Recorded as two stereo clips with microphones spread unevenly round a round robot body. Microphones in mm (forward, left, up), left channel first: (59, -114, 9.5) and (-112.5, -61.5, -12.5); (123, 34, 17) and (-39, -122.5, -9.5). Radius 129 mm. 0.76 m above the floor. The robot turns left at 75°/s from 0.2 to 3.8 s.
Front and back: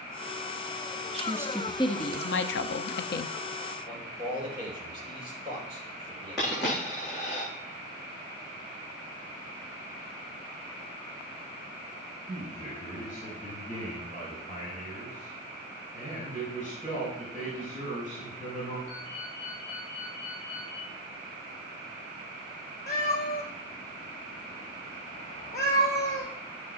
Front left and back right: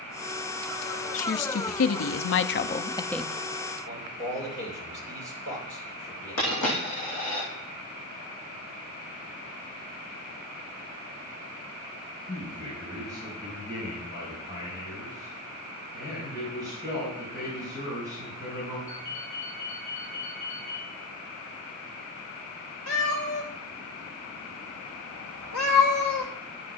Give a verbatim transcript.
Sheer stupidity is my trouble, I think. On all occasions, these thoughts should be enough. Two victories had been gained by the pioneers, and it was felt that they deserved some commemoration.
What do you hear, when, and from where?
1.1 s a woman speaking: 105° left, 0.8 m; by 3.4 s 60° right, 0.8 m
3.9 s a man speaking: 95° left, 3.5 m
6.4 s a dropped coin: 70° left, 8 m
12.3 s a man speaking: 95° left, 4.5 m
18.9 s a ringtone: 65° left, 9.5 m
22.9 s a cat meowing: 55° left, 2 m